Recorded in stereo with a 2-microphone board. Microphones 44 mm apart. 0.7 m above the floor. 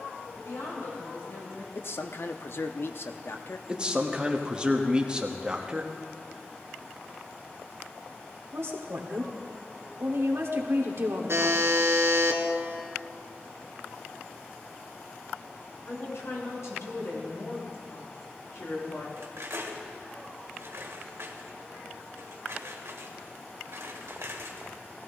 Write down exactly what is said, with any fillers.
It's some kind of preserved meat, said the doctor. It's some kind of preserved meat, said the doctor. What's the point, then? Only you must agree to do all that. I will try not to do it anymore, she replied.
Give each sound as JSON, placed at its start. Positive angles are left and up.
{"t": 0.4, "sound": "a woman speaking", "side_deg": 75, "distance_m": 3.5}
{"t": 1.8, "sound": "a man speaking", "side_deg": 55, "distance_m": 0.7}
{"t": 3.7, "sound": "a man speaking", "side_deg": -20, "distance_m": 1.1}
{"t": 8.5, "sound": "a woman speaking", "side_deg": -60, "distance_m": 1.7}
{"t": 11.3, "sound": "a buzzer", "side_deg": -65, "distance_m": 2.0}
{"t": 15.9, "sound": "a woman speaking", "side_deg": 80, "distance_m": 5.0}
{"t": 19.2, "sound": "cutlery clinking", "side_deg": -70, "distance_m": 1.4}